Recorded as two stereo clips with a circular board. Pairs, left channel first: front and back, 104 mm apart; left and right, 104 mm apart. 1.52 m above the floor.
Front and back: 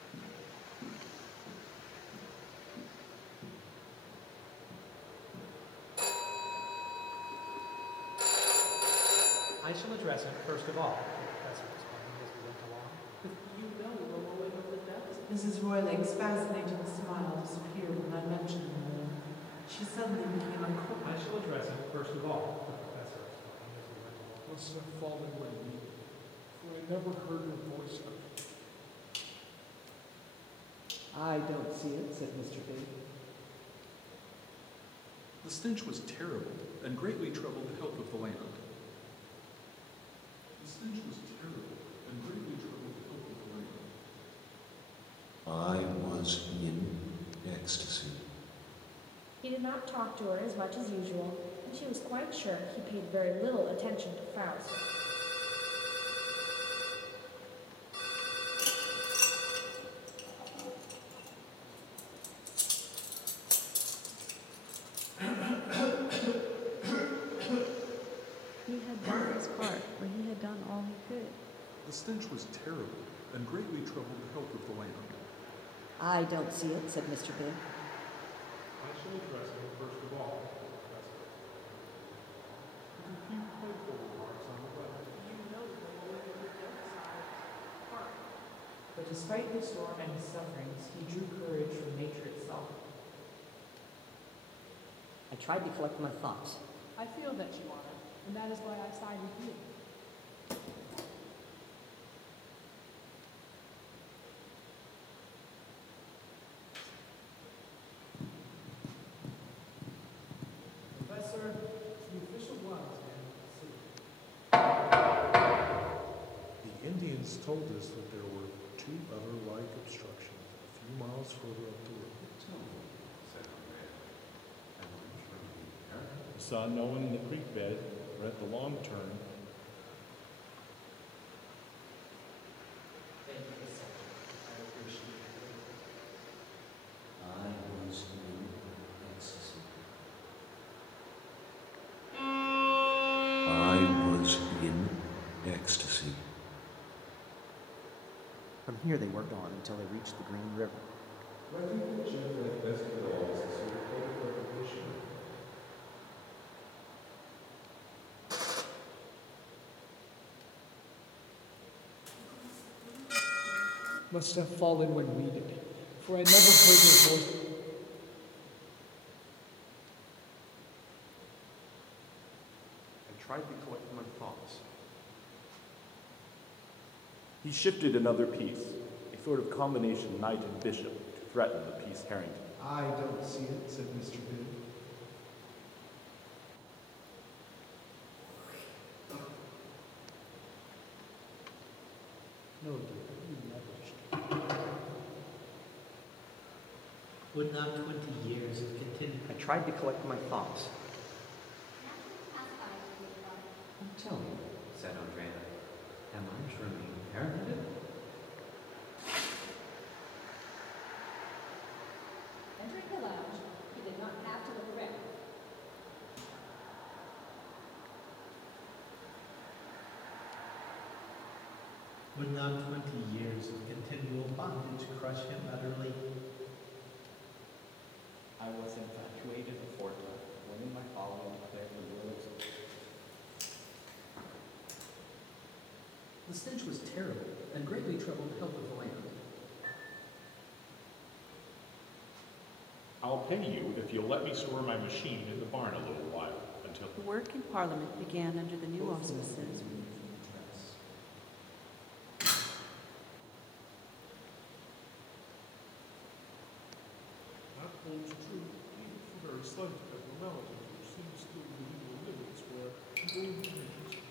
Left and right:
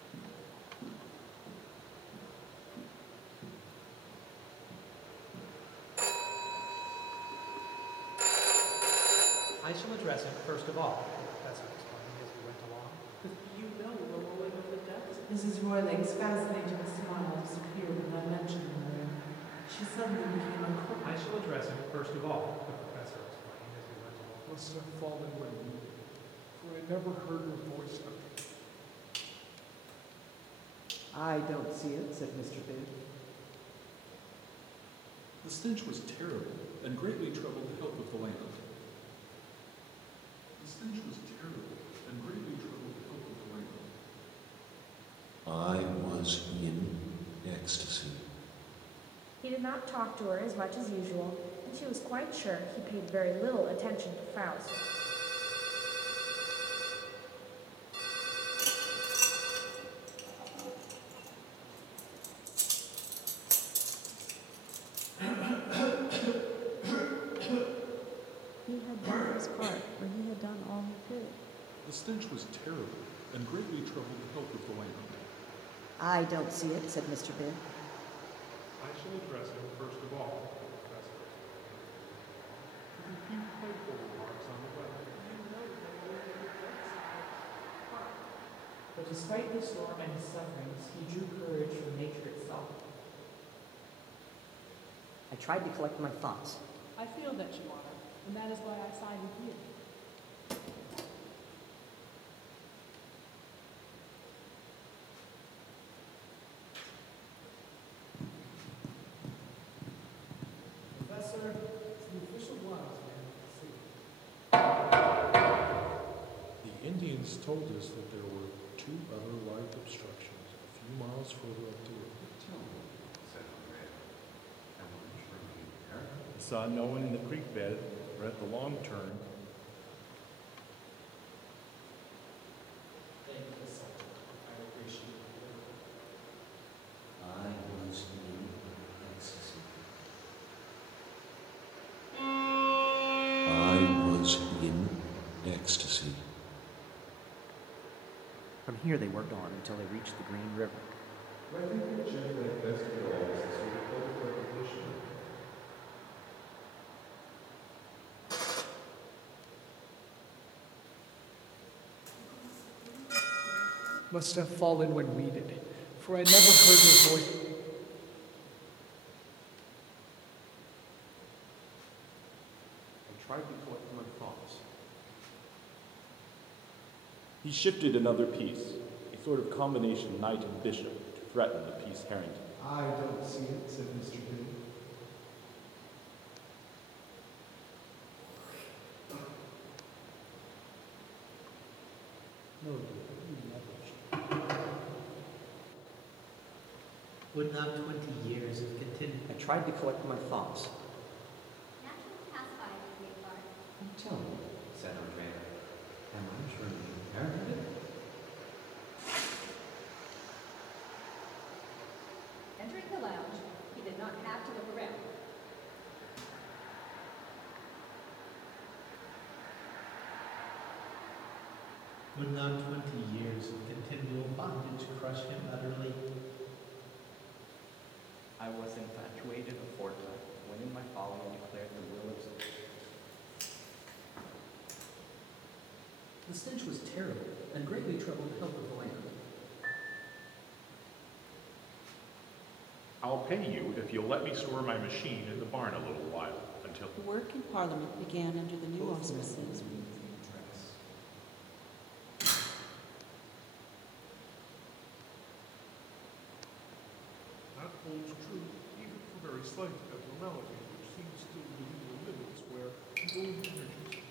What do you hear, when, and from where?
0.1 s footsteps: 145° left, 3.5 m; by 6.7 s 135° right, 3.5 m
6.0 s a phone ringing: 155° right, 1.1 m
9.6 s a man speaking: 135° left, 1.2 m
13.4 s a woman speaking: 60° left, 3.5 m
15.3 s a woman speaking: 95° left, 4.5 m
21.0 s a man speaking: straight behind, 1.4 m
24.5 s a man speaking: 145° right, 1.3 m
28.4 s a finger snap: 15° left, 2.5 m
31.1 s a woman speaking: 155° left, 0.8 m
35.4 s a man speaking: 95° right, 1.4 m
40.6 s a man speaking: 170° left, 4 m
45.5 s a man speaking: 45° right, 1.3 m
49.4 s a woman speaking: 155° right, 1.2 m
54.7 s a ringtone: 130° right, 4.5 m
58.6 s cutlery clinking: 40° right, 1.2 m
65.2 s a cough: 90° left, 3 m
68.7 s a woman speaking: 105° left, 0.5 m
71.8 s a man speaking: 120° right, 0.9 m
76.0 s a woman speaking: 140° right, 0.7 m
78.8 s a man speaking: 175° right, 1.6 m
85.1 s a woman speaking: 105° right, 2.0 m
89.0 s a woman speaking: 75° left, 2.5 m
95.3 s a man speaking: 145° right, 0.9 m
97.0 s a woman speaking: 55° left, 1.2 m
100.5 s a squeak: 10° left, 1.0 m
106.7 s a gunshot: 90° left, 3 m
108.1 s tapping: 30° left, 1.1 m
110.9 s a man speaking: 80° left, 5 m
114.5 s knocking: 100° left, 1.2 m
116.6 s a man speaking: 120° right, 0.9 m
122.2 s a man speaking: 45° left, 3.5 m
126.3 s a man speaking: 20° left, 1.0 m
133.2 s a woman speaking: 105° right, 4.5 m
137.2 s a man speaking: 155° left, 2.5 m
142.1 s a violin: 95° left, 3 m
143.5 s a man speaking: 70° right, 0.7 m
148.7 s a man speaking: 155° right, 0.5 m
151.5 s a man speaking: 165° right, 4.5 m
158.3 s a gunshot: 135° left, 0.7 m
162.1 s a chime: 85° left, 0.7 m
164.1 s a man speaking: straight ahead, 0.8 m
166.2 s a drill: 60° left, 0.8 m
173.1 s a man speaking: 85° right, 1.2 m
177.4 s a man speaking: 65° right, 0.8 m
182.6 s a woman speaking: 95° left, 3.5 m
188.2 s throat clearing: 125° right, 4 m
192.6 s a man speaking: 90° right, 1.1 m
194.1 s knocking: 25° left, 3 m
197.3 s a man speaking: 40° right, 2 m
199.3 s a man speaking: 100° right, 1.0 m
201.8 s a woman speaking: 175° right, 4 m
203.8 s a man speaking: 105° right, 1.5 m
209.0 s a whoosh: 130° left, 1.1 m
212.6 s a woman speaking: 15° left, 2.5 m
216.2 s a microwave: 175° left, 1.8 m
222.2 s a man speaking: 55° right, 2.5 m
228.4 s a man speaking: 170° left, 1.8 m
232.4 s tearing paper: 165° left, 3.5 m
234.7 s a finger snap: 150° left, 2.5 m
236.3 s a man speaking: 55° right, 1.6 m
239.6 s a piano: straight behind, 1.7 m
243.0 s a man speaking: 15° left, 1.3 m
247.0 s a woman speaking: 105° left, 0.8 m
248.8 s a man speaking: 150° left, 2 m
252.2 s a camera shutter: 100° right, 2.5 m
257.6 s a man speaking: 15° left, 1.5 m
263.0 s dripping: 5° left, 1.5 m